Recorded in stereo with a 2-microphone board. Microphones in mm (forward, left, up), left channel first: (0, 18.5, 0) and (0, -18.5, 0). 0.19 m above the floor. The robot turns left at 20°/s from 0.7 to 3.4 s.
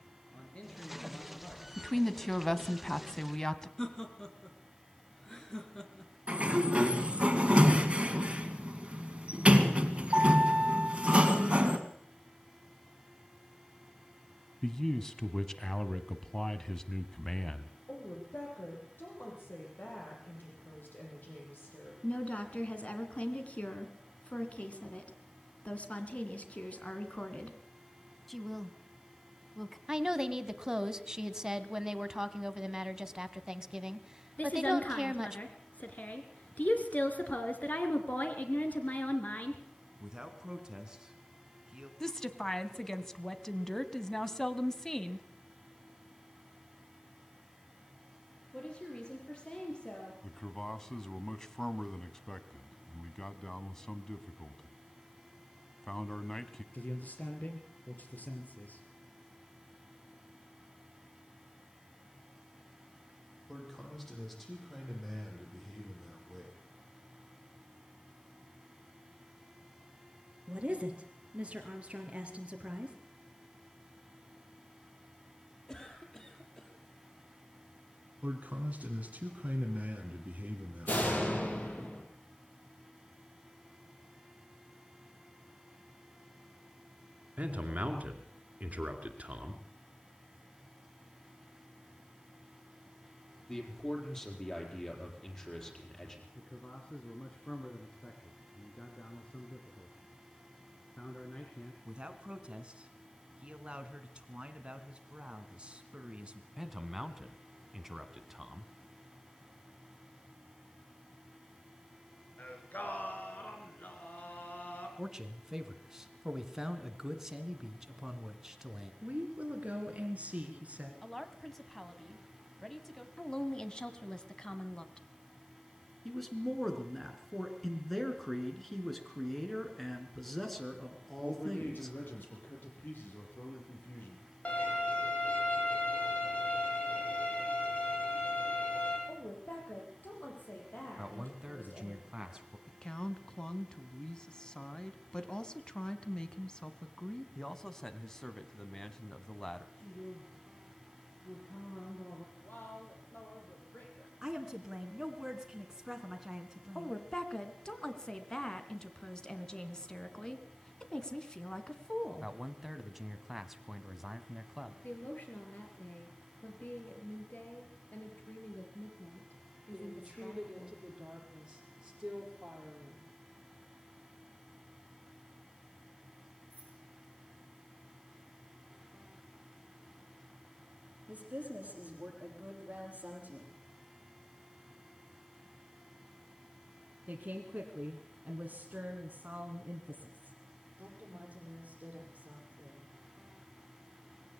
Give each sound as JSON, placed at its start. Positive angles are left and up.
{"t": 0.3, "sound": "a man speaking", "side_deg": 35, "distance_m": 4.0}
{"t": 1.8, "sound": "a woman speaking", "side_deg": 5, "distance_m": 1.1}
{"t": 3.8, "sound": "laughter", "side_deg": 15, "distance_m": 2.5}
{"t": 6.3, "sound": "a sliding door", "side_deg": -35, "distance_m": 2.0}
{"t": 14.6, "sound": "a man speaking", "side_deg": 15, "distance_m": 1.0}
{"t": 17.9, "sound": "a woman speaking", "side_deg": 70, "distance_m": 9.0}
{"t": 22.0, "sound": "a woman speaking", "side_deg": 40, "distance_m": 2.5}
{"t": 28.3, "sound": "a woman speaking", "side_deg": 5, "distance_m": 1.3}
{"t": 29.9, "sound": "a woman speaking", "side_deg": -20, "distance_m": 1.0}
{"t": 34.4, "sound": "a woman speaking", "side_deg": 55, "distance_m": 2.5}
{"t": 40.0, "sound": "a man speaking", "side_deg": -20, "distance_m": 2.5}
{"t": 42.0, "sound": "a woman speaking", "side_deg": 15, "distance_m": 1.1}
{"t": 48.5, "sound": "a woman speaking", "side_deg": 30, "distance_m": 5.0}
{"t": 50.2, "sound": "a man speaking", "side_deg": 15, "distance_m": 1.1}
{"t": 56.7, "sound": "a man speaking", "side_deg": 50, "distance_m": 4.0}
{"t": 63.5, "sound": "a man speaking", "side_deg": 0, "distance_m": 7.0}
{"t": 70.5, "sound": "a woman speaking", "side_deg": -40, "distance_m": 3.0}
{"t": 75.7, "sound": "a cough", "side_deg": 25, "distance_m": 5.0}
{"t": 78.2, "sound": "a man speaking", "side_deg": -45, "distance_m": 1.9}
{"t": 80.9, "sound": "a door slam", "side_deg": 55, "distance_m": 3.5}
{"t": 87.4, "sound": "a man speaking", "side_deg": -45, "distance_m": 2.0}
{"t": 93.5, "sound": "a man speaking", "side_deg": 20, "distance_m": 4.5}
{"t": 96.3, "sound": "a man speaking", "side_deg": 30, "distance_m": 2.0}
{"t": 101.8, "sound": "a man speaking", "side_deg": -35, "distance_m": 2.0}
{"t": 106.6, "sound": "a man speaking", "side_deg": -10, "distance_m": 1.7}
{"t": 112.4, "sound": "singing", "side_deg": 60, "distance_m": 3.0}
{"t": 115.0, "sound": "a man speaking", "side_deg": -15, "distance_m": 1.9}
{"t": 119.0, "sound": "a woman speaking", "side_deg": -45, "distance_m": 3.5}
{"t": 121.0, "sound": "a woman speaking", "side_deg": 10, "distance_m": 1.4}
{"t": 123.2, "sound": "a woman speaking", "side_deg": 25, "distance_m": 1.6}
{"t": 126.0, "sound": "a man speaking", "side_deg": 5, "distance_m": 3.0}
{"t": 131.2, "sound": "a man speaking", "side_deg": 70, "distance_m": 6.0}
{"t": 134.4, "sound": "a violin", "side_deg": 40, "distance_m": 5.0}
{"t": 139.1, "sound": "a woman speaking", "side_deg": 65, "distance_m": 6.5}
{"t": 141.0, "sound": "a man speaking", "side_deg": -25, "distance_m": 2.0}
{"t": 142.7, "sound": "a woman speaking", "side_deg": 25, "distance_m": 1.4}
{"t": 147.3, "sound": "a man speaking", "side_deg": 15, "distance_m": 1.2}
{"t": 149.8, "sound": "a woman speaking", "side_deg": 40, "distance_m": 6.0}
{"t": 152.3, "sound": "a woman speaking", "side_deg": 75, "distance_m": 5.5}
{"t": 154.2, "sound": "a woman speaking", "side_deg": -10, "distance_m": 1.8}
{"t": 156.8, "sound": "a woman speaking", "side_deg": 20, "distance_m": 1.9}
{"t": 162.2, "sound": "a man speaking", "side_deg": -10, "distance_m": 1.1}
{"t": 164.8, "sound": "a woman speaking", "side_deg": 60, "distance_m": 4.5}
{"t": 169.7, "sound": "a woman speaking", "side_deg": -25, "distance_m": 7.0}
{"t": 176.5, "sound": "keys jangling", "side_deg": 65, "distance_m": 9.5}
{"t": 181.1, "sound": "a woman speaking", "side_deg": -45, "distance_m": 6.0}
{"t": 187.1, "sound": "a woman speaking", "side_deg": -50, "distance_m": 1.9}
{"t": 190.8, "sound": "a woman speaking", "side_deg": -55, "distance_m": 5.5}